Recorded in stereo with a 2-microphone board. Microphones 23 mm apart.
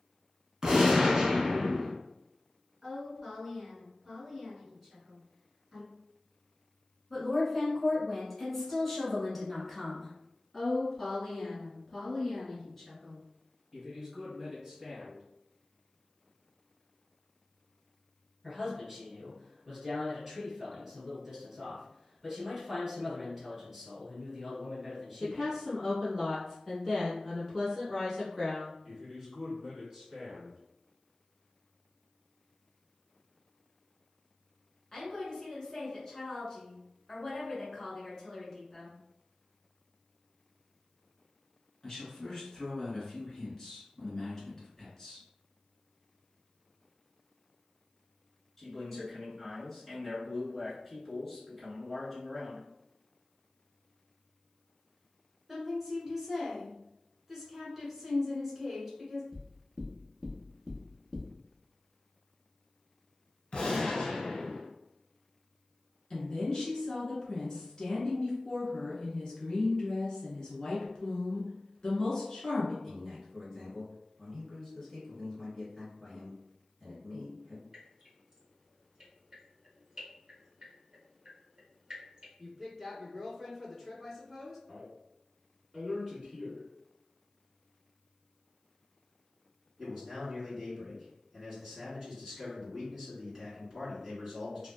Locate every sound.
0.6 s a gunshot: 25° right (ahead or behind), 0.8 m
2.8 s a woman speaking: 5° right (ahead or behind), 1.5 m
7.1 s a woman speaking: 10° left (ahead or behind), 1.1 m
10.5 s a woman speaking: 15° left (ahead or behind), 1.5 m
13.7 s a man speaking: 20° right (ahead or behind), 1.9 m
18.4 s a man speaking: 10° right (ahead or behind), 1.4 m
25.2 s a woman speaking: 10° right (ahead or behind), 1.2 m
28.9 s a man speaking: 15° right (ahead or behind), 1.9 m
34.9 s a woman speaking: 25° left (ahead or behind), 1.2 m
41.8 s a man speaking: 25° left (ahead or behind), 1.5 m
48.6 s a man speaking: 10° left (ahead or behind), 2.0 m
55.5 s a woman speaking: 15° right (ahead or behind), 1.2 m
59.3 s knocking: 25° right (ahead or behind), 0.8 m
63.5 s a gunshot: 45° left (ahead or behind), 1.2 m
66.1 s a woman speaking: 30° left (ahead or behind), 1.4 m
72.8 s a man speaking: 10° left (ahead or behind), 1.9 m
77.7 s dripping: 30° right (ahead or behind), 1.4 m
82.4 s a woman speaking: 10° right (ahead or behind), 1.6 m
84.7 s a man speaking: 15° right (ahead or behind), 1.9 m
89.8 s a man speaking: 15° right (ahead or behind), 1.7 m